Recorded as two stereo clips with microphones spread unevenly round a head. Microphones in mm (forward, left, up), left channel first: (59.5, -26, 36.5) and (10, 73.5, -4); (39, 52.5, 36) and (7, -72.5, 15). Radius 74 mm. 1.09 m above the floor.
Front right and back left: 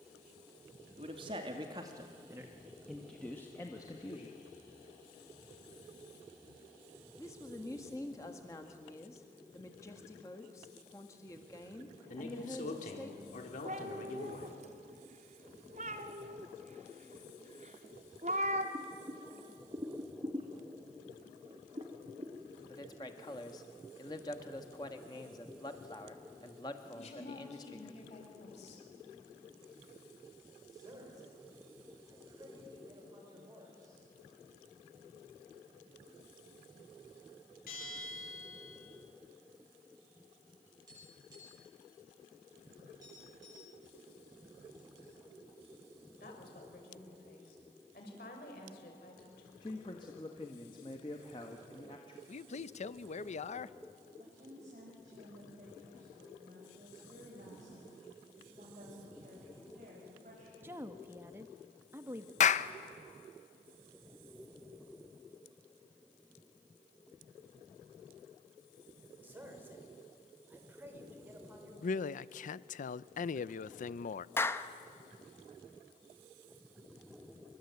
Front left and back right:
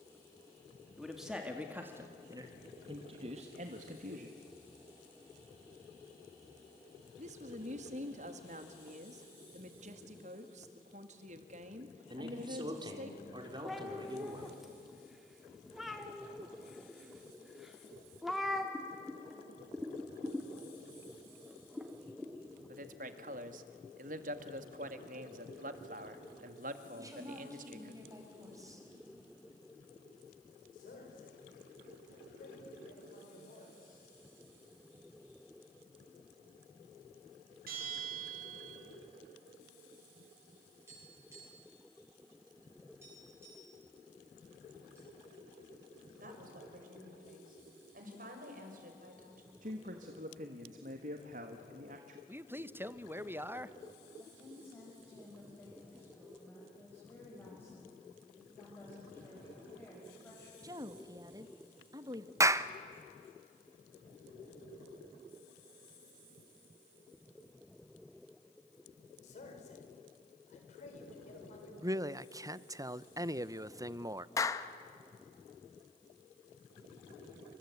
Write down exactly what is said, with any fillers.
It would upset every custom and introduce endless confusion. This was a new scene to us mountaineers. The majestic oaks, the quantity of game, the natives so obtained are developed in the regular world. With its bright colors, it lived up to those poetic names of Bloodflower and Bloodfold that the industry knew. Principal opinions may be upheld in the actual... Will you please tell me where we are? Joe, he added, I believe that... Sir, said he, I pray you to get upon your... Really, I can't tell any of you a thing more.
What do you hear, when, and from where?
1.0 s a man speaking: 165° left, 1.9 m; by 4.4 s 120° right, 1.5 m
7.2 s a woman speaking: 140° right, 1.9 m
12.1 s a man speaking: 50° right, 4 m
13.7 s a cat meowing: 165° left, 1.4 m
18.7 s boiling: 170° left, 2 m
22.7 s a man speaking: 130° right, 1.6 m
26.9 s a woman speaking: 40° right, 5.5 m
30.7 s a man speaking: 60° left, 5 m
37.7 s a bell: 95° right, 7 m
40.9 s tapping: straight behind, 9.5 m
46.2 s a woman speaking: 90° right, 5.5 m
49.6 s a man speaking: 130° right, 1.5 m
52.3 s a man speaking: 35° right, 0.8 m
54.2 s a woman speaking: 155° left, 6 m
60.6 s a woman speaking: 170° right, 1.2 m
62.4 s a clap: 40° right, 0.8 m
69.2 s a man speaking: 45° left, 5.5 m
71.8 s a man speaking: 45° right, 0.6 m
74.4 s a clap: 10° left, 1.0 m